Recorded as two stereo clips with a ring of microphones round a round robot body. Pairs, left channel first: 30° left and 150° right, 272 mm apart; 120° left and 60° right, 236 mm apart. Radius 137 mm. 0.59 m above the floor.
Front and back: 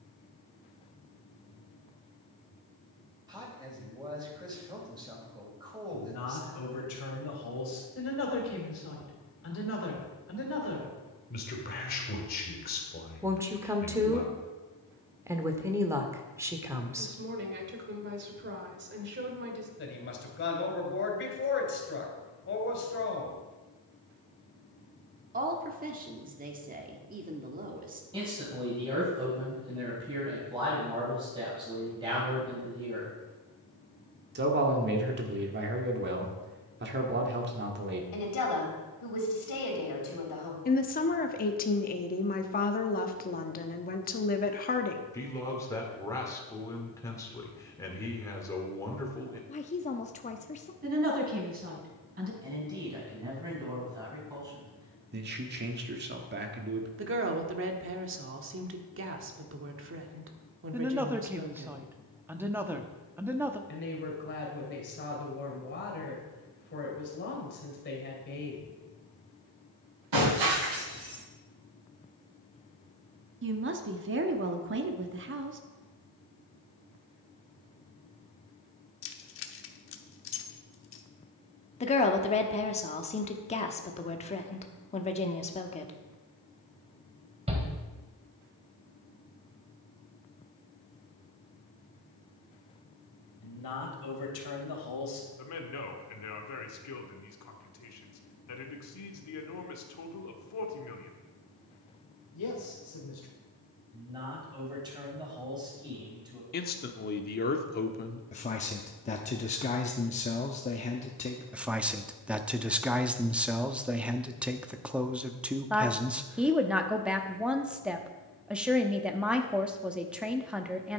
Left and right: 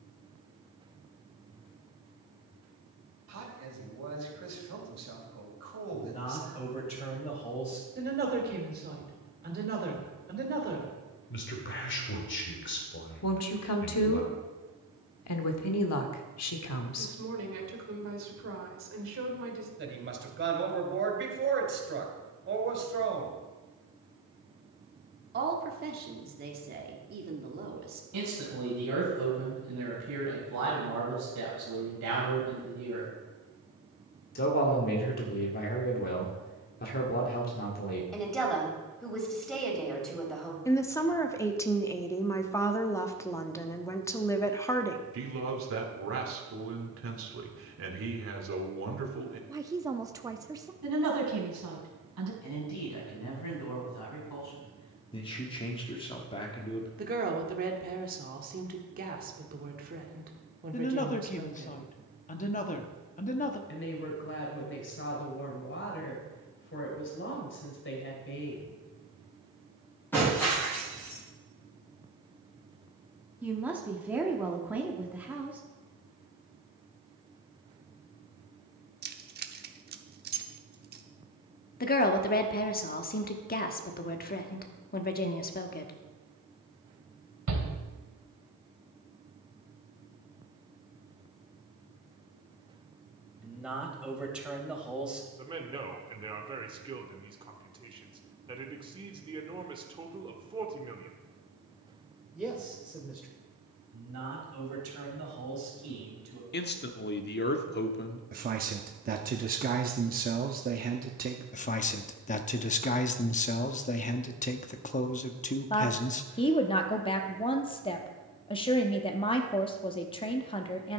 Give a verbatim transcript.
Hot as he was, Chris felt himself go cold in the Knock center. overturned the holes. Then another came in sight, and another, and another. "Mister Bashwood," she exclaimed. "Won't you come too?" And with any luck, she comes. "This morning I took them by surprise and showed my dis—" Then he must have gone overboard before it struck, or was thrown. All professions, they say, even the lowest. Instantly, the earth opened, and there appeared a flight of marble steps leading downward into the earth. Dodalin made her to believe by her goodwill, but her blood helped not the lady. And Adela, who was to stay a day or two at the hotel. In the summer of eighteen eighty, my father left London and went to live at Harding. He loves that rascal intensely, and he has a wonderful... Why, he's almost twice her size. Then another came in sight, and... And indeed, I can never endure without repulsion. Then she changed herself back into a... The girl with the red parasol seemed to gasp at the word friend. When then another came in sight, and another, and another. And they were glad when they saw the warm water, for it was long since they had bathed. You must be very well acquainted with the house. The girl with the red parasol seemed to gasp at the word friend when Virginia spoke it. Not overturn the holes. The men know, and they are very skilled in these computations, that it exceeds the enormous total of forty million. Yes, said Mister Not overturn the whole scheme to... Instantly the earth opened. Suffice it, that to disguise themselves they had to take... Suffice it, that to disguise themselves they had to take the clothes of two but peasants. He would not go back one step, assuring me that my horse was a trained hunter and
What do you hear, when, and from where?
3.3 s a man speaking: 75° right, 3.5 m
5.9 s a man speaking: 55° left, 3 m
8.0 s a woman speaking: 10° right, 2.5 m
11.3 s a man speaking: 85° left, 2.5 m
13.2 s a woman speaking: 130° left, 1.3 m
16.9 s a woman speaking: 100° right, 1.9 m
19.8 s a woman speaking: 20° right, 2.5 m
25.3 s a woman speaking: 100° right, 1.6 m
28.1 s a man speaking: 75° right, 3 m
34.4 s a man speaking: 165° left, 1.7 m
38.1 s a woman speaking: 30° left, 4 m
40.6 s a woman speaking: 55° left, 1.0 m
45.1 s a man speaking: 50° right, 2.0 m
49.5 s a woman speaking: straight ahead, 0.7 m
50.8 s a woman speaking: 90° right, 4 m
52.4 s a man speaking: 135° left, 5 m
55.1 s a man speaking: straight behind, 1.4 m
57.0 s a woman speaking: 110° right, 1.3 m
60.7 s a woman speaking: 135° left, 0.8 m
63.7 s a woman speaking: 80° left, 2.5 m
70.1 s breaking glass: 155° right, 6 m
73.4 s a woman speaking: 140° right, 1.1 m
79.0 s keys jangling: 10° right, 1.0 m
81.8 s a woman speaking: 90° left, 1.1 m
87.5 s a shout: 80° right, 3 m
93.4 s a man speaking: 25° left, 3 m
95.4 s a man speaking: 10° left, 1.4 m
102.3 s a man speaking: 25° left, 1.9 m
103.9 s a man speaking: 75° right, 4 m
106.5 s a man speaking: 80° left, 1.0 m
108.3 s a man speaking: 25° right, 0.7 m
111.5 s a man speaking: 130° left, 0.6 m
115.7 s a woman speaking: 130° left, 0.8 m